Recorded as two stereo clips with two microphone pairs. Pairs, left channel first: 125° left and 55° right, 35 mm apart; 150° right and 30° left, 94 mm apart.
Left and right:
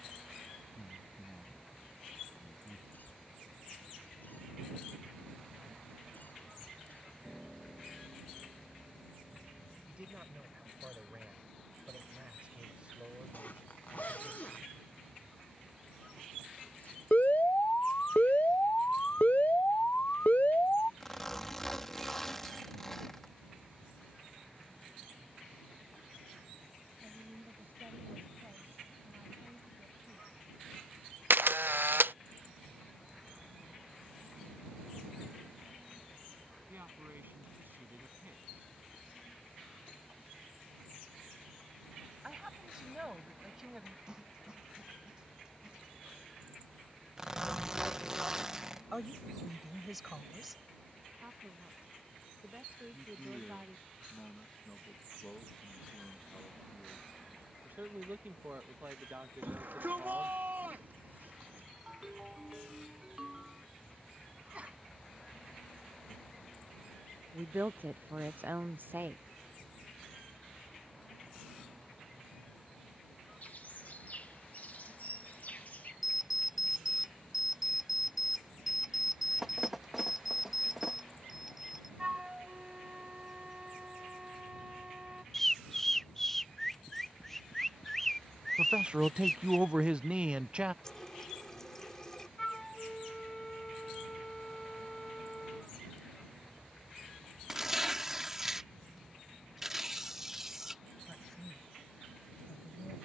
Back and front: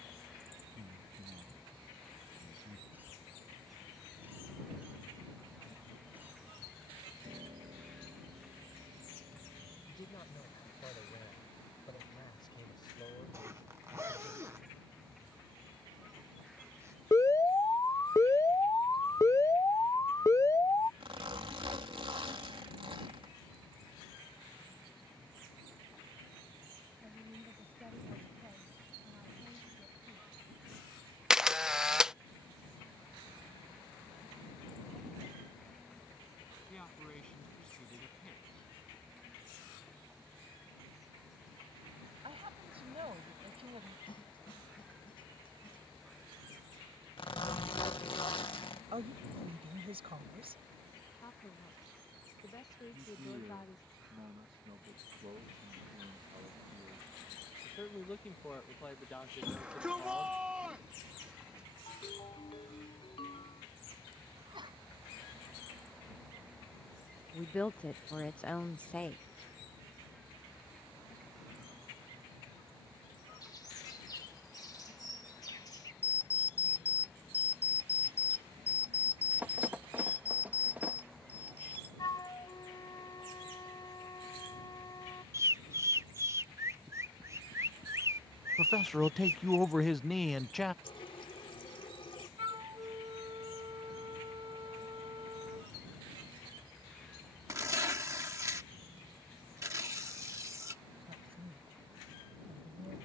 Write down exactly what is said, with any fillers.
Hm, genau. Und He did not know how far they ran, but at last came a slower motion and continued. I remember the setting of the place, and I hated it too. The operation proceeded apace. I happen to know that the two of you Are you reading his calls? Afterwards, the best way to adore God is Nana, Snuggles, close and returned Alice ears. We're certainly looking for it, replied the doctor, going to the Come dog. on! We built it for its own sake. Professor will take you over his knee and chat. Let's see. Over here.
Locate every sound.
0.8 s a man speaking: 30° left
2.9 s a cough: 100° left
7.2 s a piano: 30° left
9.9 s a man speaking: 110° right
13.3 s a zipper: 90° left
17.1 s an alarm: 155° left
21.0 s a zipper: 45° left
27.0 s a woman speaking: 40° right
31.3 s a camera shutter: 55° right
36.7 s a man speaking: 70° right
42.2 s a woman speaking: 15° left
44.1 s a snare drum: 125° right
47.2 s a zipper: 130° right
48.9 s a woman speaking: 30° left
51.2 s a woman speaking: 105° right
52.9 s a man speaking: 50° left
57.6 s a man speaking: 75° right
59.4 s a shout: 50° right
61.9 s a ringtone: 125° right
64.4 s a sneeze: 5° right
67.3 s a woman speaking: 75° right
73.4 s a bird: 160° left
76.0 s an alarm clock: 15° left
82.0 s a flute: 115° right
85.3 s a bird: 50° left
88.6 s a man speaking: 65° right
90.8 s a running tap: 165° right
92.4 s a flute: 50° left
97.5 s tearing paper: 15° left
101.1 s a man speaking: 40° left